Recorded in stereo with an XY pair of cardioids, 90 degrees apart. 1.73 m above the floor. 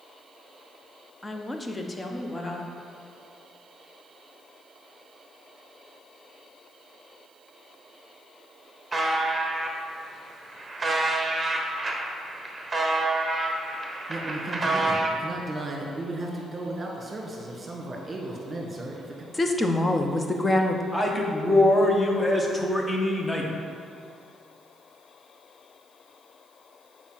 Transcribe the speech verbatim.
I want you to tell me what I... Yeah, when you come back, you cannot deny that we would have to go without the services of some of our ablest men, sir. If Sister Molly was the grand... I could roar you as tour any night.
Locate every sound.
1.2 s a woman speaking: 15° left, 0.6 m; by 2.6 s 25° left, 1.3 m
8.9 s a buzzer: 25° right, 1.0 m
14.1 s a man speaking: 35° right, 1.5 m
19.3 s a woman speaking: 25° left, 0.7 m
20.9 s a man speaking: 15° left, 1.2 m